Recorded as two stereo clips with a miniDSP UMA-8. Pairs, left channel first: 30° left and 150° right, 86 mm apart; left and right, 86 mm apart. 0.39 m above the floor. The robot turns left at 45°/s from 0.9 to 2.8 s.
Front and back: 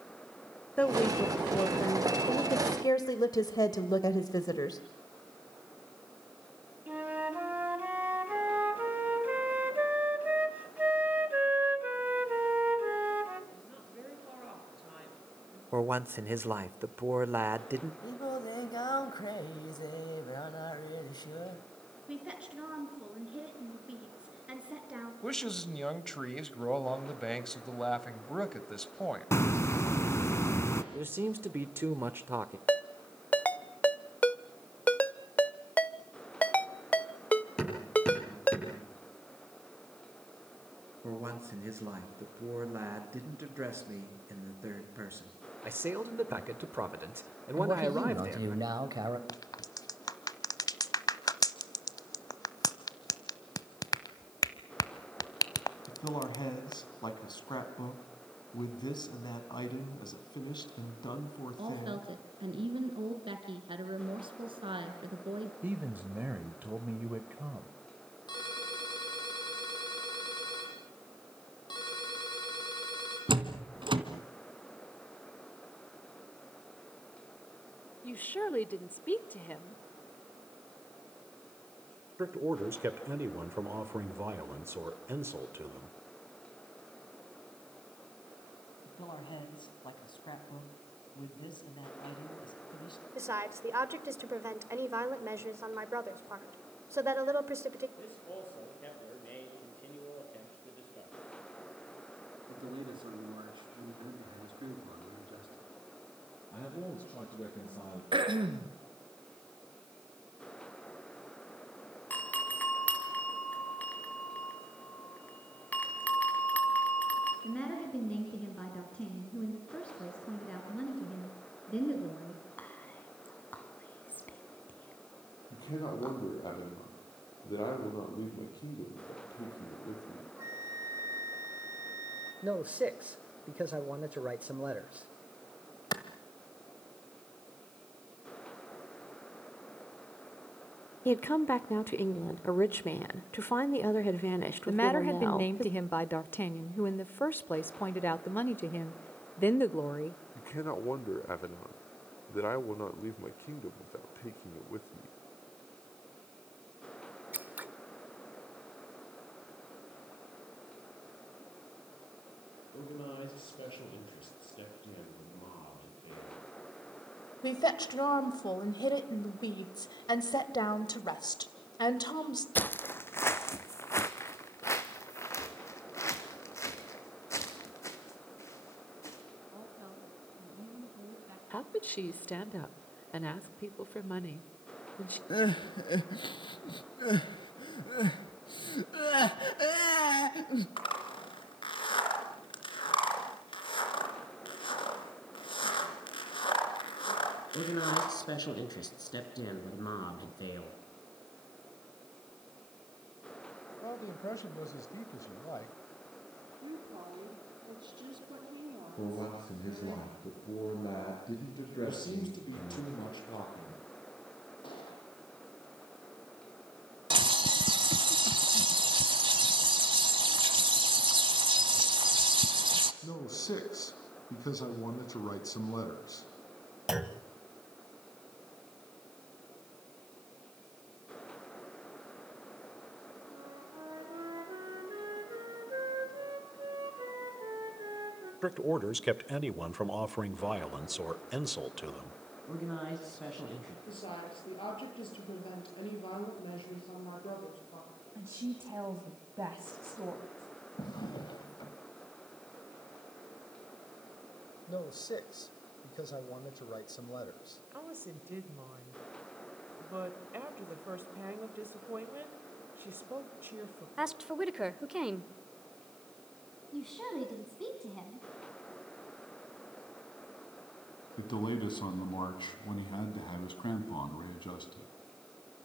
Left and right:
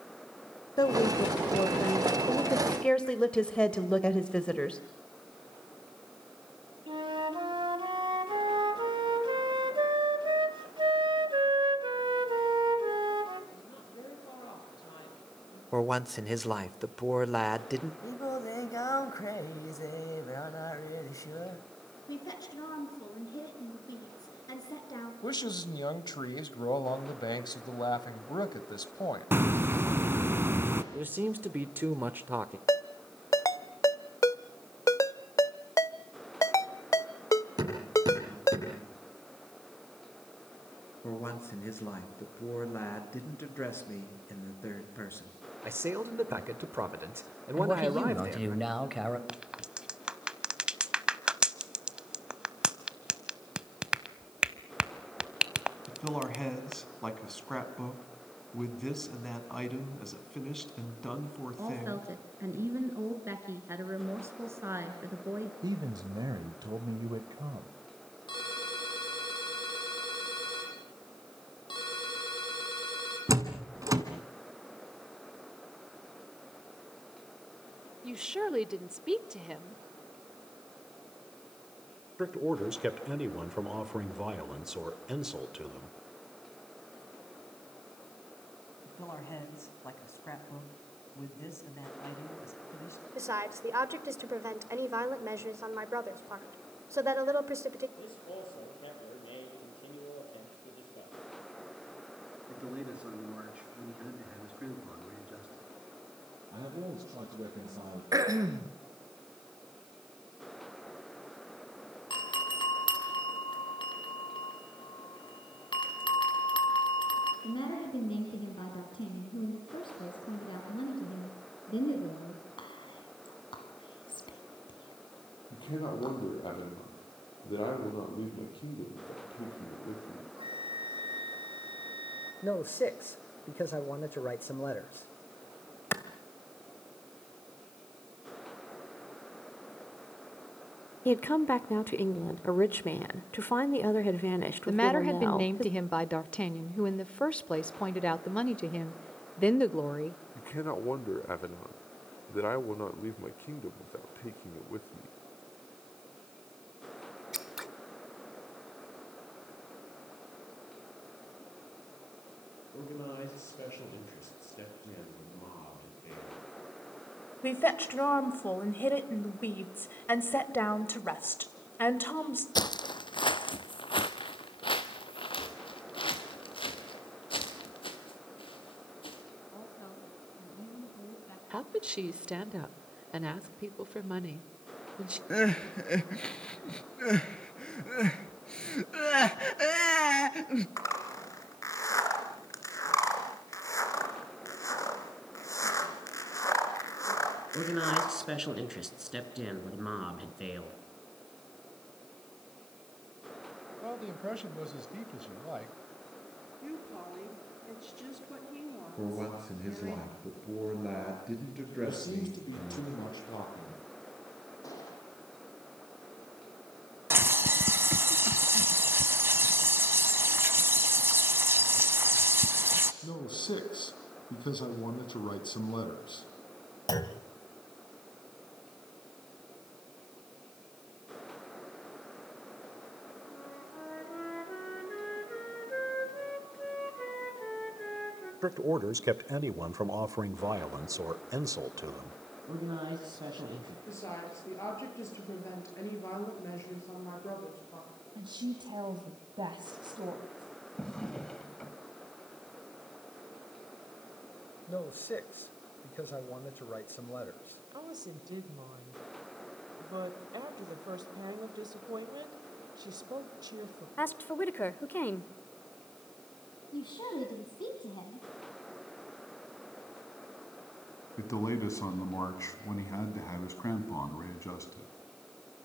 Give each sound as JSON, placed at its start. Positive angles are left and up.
{"t": 0.8, "sound": "a woman speaking", "azimuth_deg": 100, "distance_m": 1.7}
{"t": 6.9, "sound": "a flute", "azimuth_deg": -80, "distance_m": 2.0}
{"t": 13.5, "sound": "a woman speaking", "azimuth_deg": 125, "distance_m": 8.0}
{"t": 15.7, "sound": "a man speaking", "azimuth_deg": 180, "distance_m": 1.0}
{"t": 18.0, "sound": "singing", "azimuth_deg": 45, "distance_m": 1.9}
{"t": 22.1, "sound": "a woman speaking", "azimuth_deg": 135, "distance_m": 5.5}
{"t": 25.2, "sound": "a man speaking", "azimuth_deg": 115, "distance_m": 2.0}
{"t": 29.3, "sound": "a hiss", "azimuth_deg": -25, "distance_m": 1.8}
{"t": 30.9, "sound": "a man speaking", "azimuth_deg": -125, "distance_m": 0.9}
{"t": 32.7, "sound": "a ringtone", "azimuth_deg": 90, "distance_m": 0.8}
{"t": 37.6, "sound": "hammering", "azimuth_deg": -50, "distance_m": 9.5}
{"t": 41.0, "sound": "a man speaking", "azimuth_deg": 150, "distance_m": 4.5}
{"t": 45.6, "sound": "a man speaking", "azimuth_deg": -115, "distance_m": 1.4}
{"t": 47.6, "sound": "a man speaking", "azimuth_deg": -175, "distance_m": 2.5}
{"t": 49.3, "sound": "a crack", "azimuth_deg": -10, "distance_m": 0.8}
{"t": 55.9, "sound": "a man speaking", "azimuth_deg": 5, "distance_m": 3.5}
{"t": 61.6, "sound": "a woman speaking", "azimuth_deg": -150, "distance_m": 4.5}
{"t": 65.6, "sound": "a man speaking", "azimuth_deg": -85, "distance_m": 1.2}
{"t": 68.3, "sound": "a ringtone", "azimuth_deg": 65, "distance_m": 10.0}
{"t": 73.3, "sound": "a door slam", "azimuth_deg": -140, "distance_m": 2.5}
{"t": 78.0, "sound": "a woman speaking", "azimuth_deg": -15, "distance_m": 0.9}
{"t": 82.2, "sound": "a man speaking", "azimuth_deg": -165, "distance_m": 1.5}
{"t": 88.8, "sound": "a man speaking", "azimuth_deg": 35, "distance_m": 3.5}
{"t": 93.2, "sound": "a woman speaking", "azimuth_deg": -120, "distance_m": 1.7}
{"t": 98.0, "sound": "a man speaking", "azimuth_deg": 100, "distance_m": 8.5}
{"t": 102.5, "sound": "a man speaking", "azimuth_deg": -170, "distance_m": 5.5}
{"t": 106.5, "sound": "a man speaking", "azimuth_deg": -35, "distance_m": 7.5}
{"t": 108.1, "sound": "throat clearing", "azimuth_deg": -140, "distance_m": 3.5}
{"t": 112.1, "sound": "a doorbell", "azimuth_deg": 100, "distance_m": 5.0}
{"t": 117.4, "sound": "a woman speaking", "azimuth_deg": 105, "distance_m": 5.5}
{"t": 122.6, "sound": "whispering", "azimuth_deg": 100, "distance_m": 3.5}
{"t": 125.5, "sound": "a man speaking", "azimuth_deg": 65, "distance_m": 8.0}
{"t": 130.4, "sound": "a flute", "azimuth_deg": -95, "distance_m": 3.5}
{"t": 132.4, "sound": "a man speaking", "azimuth_deg": 145, "distance_m": 1.1}
{"t": 135.9, "sound": "a clap", "azimuth_deg": 30, "distance_m": 1.6}
{"t": 141.1, "sound": "a woman speaking", "azimuth_deg": 55, "distance_m": 0.9}
{"t": 144.7, "sound": "a woman speaking", "azimuth_deg": 35, "distance_m": 0.8}
{"t": 150.3, "sound": "a man speaking", "azimuth_deg": 50, "distance_m": 0.9}
{"t": 157.3, "sound": "scissors", "azimuth_deg": -165, "distance_m": 0.8}
{"t": 162.7, "sound": "a man speaking", "azimuth_deg": 30, "distance_m": 9.0}
{"t": 167.4, "sound": "a woman speaking", "azimuth_deg": 30, "distance_m": 2.0}
{"t": 172.6, "sound": "footsteps", "azimuth_deg": 95, "distance_m": 0.6}
{"t": 179.5, "sound": "a woman speaking", "azimuth_deg": 150, "distance_m": 4.5}
{"t": 181.5, "sound": "a woman speaking", "azimuth_deg": -25, "distance_m": 1.1}
{"t": 185.3, "sound": "crying", "azimuth_deg": 10, "distance_m": 1.0}
{"t": 190.8, "sound": "a zipper", "azimuth_deg": 35, "distance_m": 3.0}
{"t": 197.5, "sound": "a man speaking", "azimuth_deg": -5, "distance_m": 4.0}
{"t": 203.8, "sound": "a man speaking", "azimuth_deg": -10, "distance_m": 2.0}
{"t": 206.6, "sound": "a woman speaking", "azimuth_deg": -175, "distance_m": 6.0}
{"t": 209.0, "sound": "a man speaking", "azimuth_deg": -5, "distance_m": 6.5}
{"t": 211.8, "sound": "a man speaking", "azimuth_deg": 60, "distance_m": 8.0}
{"t": 214.6, "sound": "a gunshot", "azimuth_deg": 40, "distance_m": 7.5}
{"t": 217.1, "sound": "a bird", "azimuth_deg": -155, "distance_m": 1.1}
{"t": 223.0, "sound": "a man speaking", "azimuth_deg": 75, "distance_m": 3.5}
{"t": 226.9, "sound": "a clunk", "azimuth_deg": 125, "distance_m": 1.9}
{"t": 233.3, "sound": "a flute", "azimuth_deg": 170, "distance_m": 5.0}
{"t": 238.4, "sound": "a man speaking", "azimuth_deg": -60, "distance_m": 1.1}
{"t": 242.5, "sound": "a man speaking", "azimuth_deg": -60, "distance_m": 4.5}
{"t": 243.9, "sound": "a woman speaking", "azimuth_deg": 35, "distance_m": 9.5}
{"t": 248.2, "sound": "a woman speaking", "azimuth_deg": -95, "distance_m": 2.5}
{"t": 250.8, "sound": "a drawer", "azimuth_deg": 10, "distance_m": 1.1}
{"t": 254.7, "sound": "a man speaking", "azimuth_deg": 30, "distance_m": 1.8}
{"t": 257.7, "sound": "a woman speaking", "azimuth_deg": -90, "distance_m": 1.8}
{"t": 264.0, "sound": "a woman speaking", "azimuth_deg": 135, "distance_m": 1.0}
{"t": 266.7, "sound": "a woman speaking", "azimuth_deg": 115, "distance_m": 3.0}
{"t": 271.2, "sound": "a man speaking", "azimuth_deg": 40, "distance_m": 3.0}